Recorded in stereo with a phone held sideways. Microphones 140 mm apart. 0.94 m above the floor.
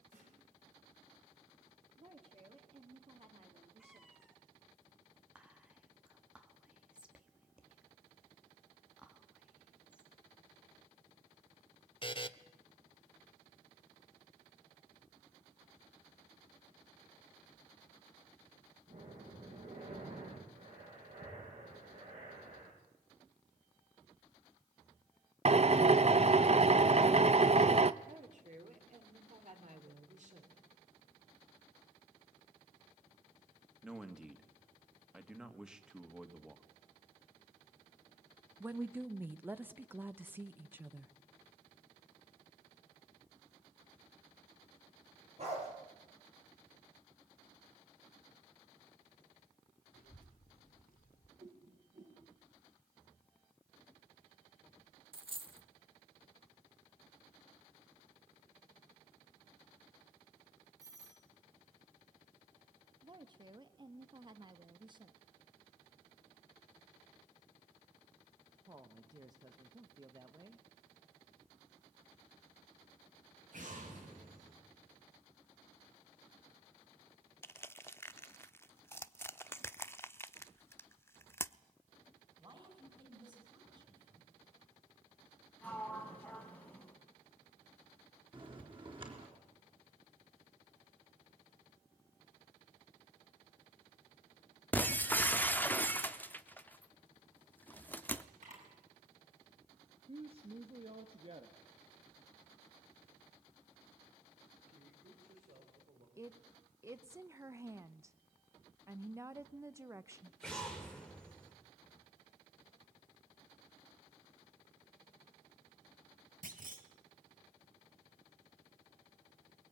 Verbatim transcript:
Very true, and we found out how to win. We should. I will always be with you. Always. No, indeed. I do not wish to avoid the walk. When we do meet, let us be glad to see each other. Very true, and if I had my will, we should. Paul, my dearest husband, don't feel that way. Why are you thinking this is smoothly all together. It, it's in her hand, and he nodded in the direction.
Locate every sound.
0.1 s a snare drum: 65° right (ahead or behind), 6 m
2.0 s a woman speaking: 45° right (ahead or behind), 2.5 m
3.8 s a cat meowing: 5° right (ahead or behind), 2 m
5.3 s whispering: 5° right (ahead or behind), 1.3 m
12.0 s a buzzer: 35° left (ahead or behind), 0.8 m
18.9 s breathing: 70° right (ahead or behind), 9.5 m
25.4 s a drill: 50° right (ahead or behind), 0.7 m
28.0 s a woman speaking: 60° right (ahead or behind), 3.5 m
33.8 s a man speaking: 5° right (ahead or behind), 1.8 m
38.6 s a woman speaking: 15° right (ahead or behind), 0.9 m
45.4 s a dog barking: 50° right (ahead or behind), 7.5 m
49.9 s a child speaking: 80° left, 1.5 m
51.4 s a whoosh: 70° right (ahead or behind), 8 m
55.1 s a dropped coin: 40° right (ahead or behind), 0.8 m
60.8 s a doorbell: 25° right (ahead or behind), 3.5 m
63.0 s a woman speaking: 35° right (ahead or behind), 1.0 m
68.7 s a man speaking: 30° right (ahead or behind), 1.2 m
73.5 s an explosion: 65° right (ahead or behind), 6.5 m
77.4 s crushing: 15° left (ahead or behind), 0.5 m
82.4 s a man speaking: 35° right (ahead or behind), 4.5 m
85.6 s a sliding door: 10° left (ahead or behind), 3.5 m
88.3 s a bell: 35° right (ahead or behind), 3.5 m
94.7 s breaking glass: 15° left (ahead or behind), 0.9 m
98.4 s a camera shutter: 60° right (ahead or behind), 7 m
100.1 s a woman speaking: 45° right (ahead or behind), 1.3 m
104.7 s a man speaking: 80° right, 4.5 m
106.2 s a woman speaking: 20° right (ahead or behind), 0.8 m
110.4 s an explosion: 5° left (ahead or behind), 4 m
116.4 s a clunk: 75° right (ahead or behind), 1.8 m